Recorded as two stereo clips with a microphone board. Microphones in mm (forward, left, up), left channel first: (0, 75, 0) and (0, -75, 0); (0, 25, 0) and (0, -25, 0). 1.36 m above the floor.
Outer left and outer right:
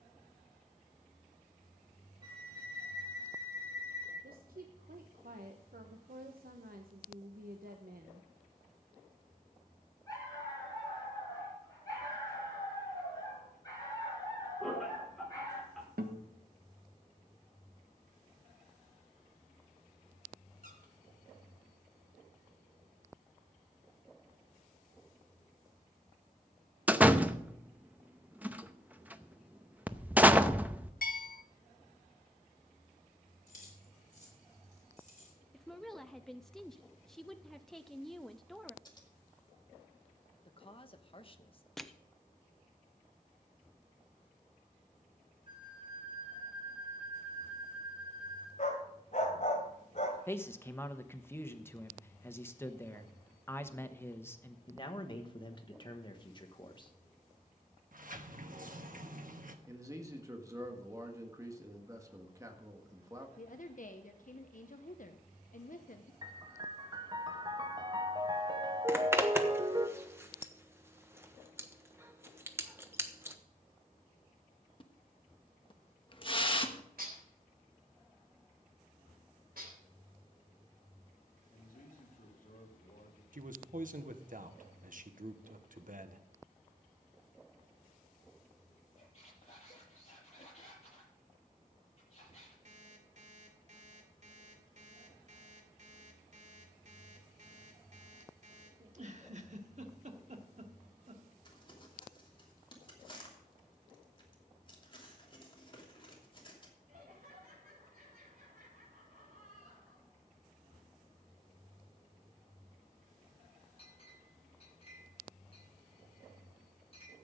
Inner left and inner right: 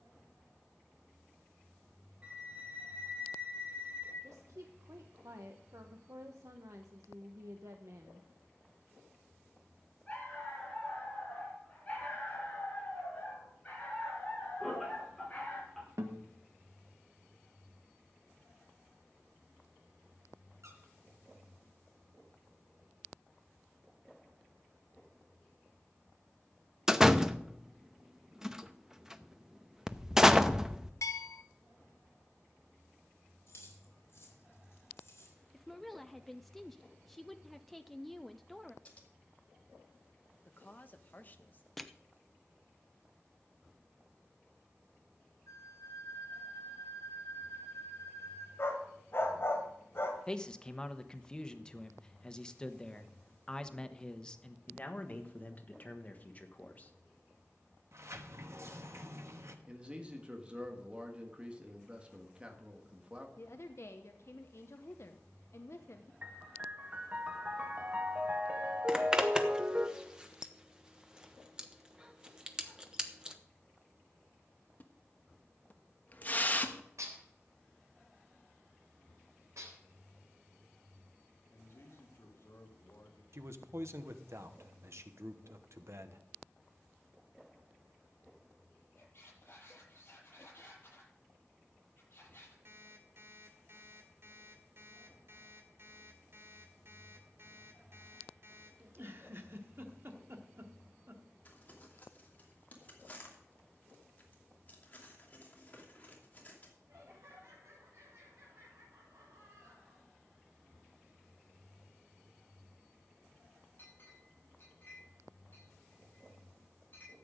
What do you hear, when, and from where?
2.2 s a flute: 25° right (ahead or behind), 2 m
4.2 s a woman speaking: 80° right, 0.9 m
10.1 s a dog barking: 25° left (ahead or behind), 5 m
14.6 s laughter: centre (ahead or behind), 5.5 m
16.0 s a guitar: 80° right, 1.5 m
20.6 s a squeak: 65° right (ahead or behind), 3 m
26.9 s a door slam: 10° right (ahead or behind), 0.6 m
31.0 s a bell: 75° left (ahead or behind), 0.9 m
33.5 s keys jangling: 55° left (ahead or behind), 4.5 m
35.5 s a woman speaking: 5° left (ahead or behind), 0.5 m
38.9 s scissors: 30° left (ahead or behind), 2 m
40.5 s a woman speaking: 35° left (ahead or behind), 1.1 m
41.8 s crushing: centre (ahead or behind), 0.7 m
45.5 s a flute: 65° left (ahead or behind), 7 m
48.6 s a dog barking: 50° left (ahead or behind), 2.5 m
50.3 s a man speaking: 15° left (ahead or behind), 1.0 m
54.7 s a man speaking: 30° left (ahead or behind), 1.6 m
57.9 s a sliding door: 65° right (ahead or behind), 1.2 m
59.7 s a man speaking: 20° right (ahead or behind), 1.6 m
63.4 s a woman speaking: 60° left (ahead or behind), 0.9 m
66.2 s a piano: 30° right (ahead or behind), 1.3 m
68.9 s a zipper: 15° right (ahead or behind), 1.1 m
74.8 s a splash: 35° left (ahead or behind), 1.0 m
77.0 s dishes clattering: 80° right, 3.5 m
81.5 s a man speaking: 65° left (ahead or behind), 2.5 m
83.3 s a man speaking: 65° right (ahead or behind), 1.2 m
89.0 s a squeak: 40° left (ahead or behind), 9 m
92.7 s an alarm clock: 55° right (ahead or behind), 2.5 m
98.8 s a giggle: 50° right (ahead or behind), 1.3 m
101.5 s crumpling: 35° left (ahead or behind), 2.5 m
106.9 s laughter: 65° right (ahead or behind), 4 m
113.8 s a clink: 40° left (ahead or behind), 8 m